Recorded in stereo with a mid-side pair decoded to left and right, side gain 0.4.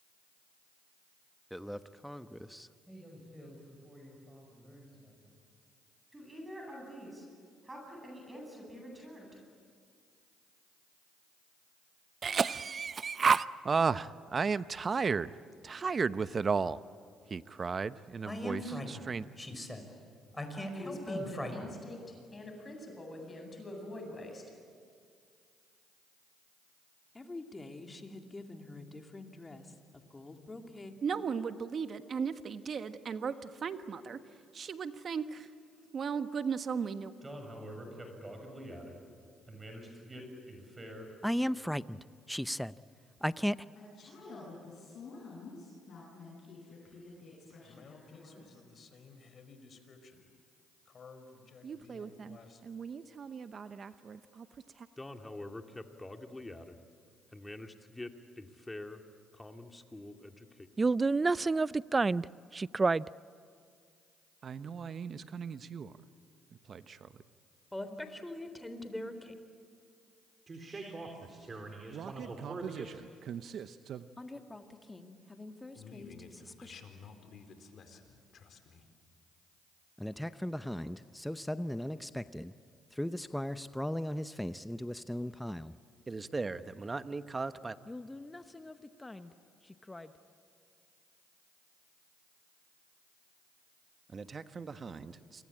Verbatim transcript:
It left Congress. Hey, two before you're called the learning special. To either of these, how could any answer be returned? Ah, I am tired, tired with it all, he cried in a I voice am frightened, strained. She said. I can't use help being both an frightened. instinct and a principle with him to avoid waste. Every day she had given her a different dress of gold brocade. No one would believe it, and if they did and wrote to thank Mother, she would think, well, goodness only knew. John, however, kept doggedly at it and managed to get a fair... I am frightened, she said. I can't... A child of the slums, Malcolm and Keith repeated the expression. My outfits was of the same heavy description. Carved jacket. You play with them, and when you tell me about it afterwards, I'll protect... John, however, kept doggedly at it and managed to get a fair, common school education. You'll do nothing of the kind, she cried. I know I ain't as cunning as you are, replied Charlotte. I'll effectually attend to their occasion. To shake off this tyranny is Rocket one of the composition worthiest... consists of... Andret brought the king, having first raised his suspicion. I shall not leave its lesson, trust me. An attack from behind, so sudden and unexpected, threw the squire sprawling on his face into a stone pile. It is there that monotony caused by... You'll do nothing of the kind, she cried. An attack from behind...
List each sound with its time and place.
1.5 s a man speaking: straight ahead, 1.2 m
2.9 s a man speaking: 5° right, 7.5 m
6.1 s a woman speaking: 15° right, 9.5 m
12.2 s a cough: 45° right, 0.7 m
13.7 s a man speaking: 40° right, 0.8 m
18.2 s a man speaking: 15° left, 6.5 m
20.7 s a woman speaking: 30° left, 8.5 m
27.1 s a woman speaking: 25° left, 3 m
31.0 s a woman speaking: 50° right, 1.4 m
37.2 s a man speaking: 25° right, 7.5 m
41.2 s a man speaking: straight ahead, 0.7 m
43.8 s a woman speaking: 60° left, 9 m
47.6 s a man speaking: 50° left, 5 m
51.6 s a woman speaking: 50° right, 0.9 m
55.0 s a man speaking: 15° left, 2.5 m
60.8 s a woman speaking: 30° right, 0.5 m
64.4 s a man speaking: 55° right, 1.1 m
67.7 s a woman speaking: 10° left, 3.5 m
70.5 s a man speaking: 35° right, 4 m
71.9 s a man speaking: 65° right, 0.8 m
74.2 s a woman speaking: 15° left, 2.5 m
75.8 s a man speaking: 60° left, 4.5 m
80.0 s a man speaking: 5° left, 0.7 m
86.1 s a man speaking: 25° right, 1.1 m
87.8 s a woman speaking: 15° left, 1.2 m
94.1 s a man speaking: 40° right, 1.3 m